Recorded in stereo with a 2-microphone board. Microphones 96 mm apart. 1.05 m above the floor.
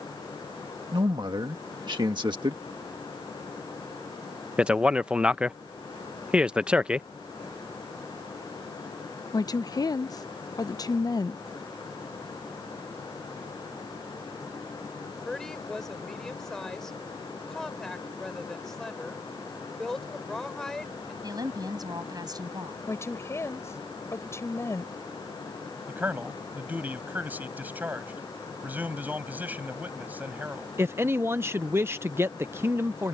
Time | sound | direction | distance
0.9 | a man speaking | 55° right (ahead or behind) | ?
4.6 | a man speaking | 10° right (ahead or behind) | ?
9.3 | a woman speaking | 45° left (ahead or behind) | ?
15.2 | a woman speaking | 5° left (ahead or behind) | ?
21.2 | a woman speaking | 45° right (ahead or behind) | ?
22.9 | a woman speaking | 30° left (ahead or behind) | ?
25.9 | a man speaking | 20° right (ahead or behind) | ?
30.8 | a man speaking | 25° right (ahead or behind) | ?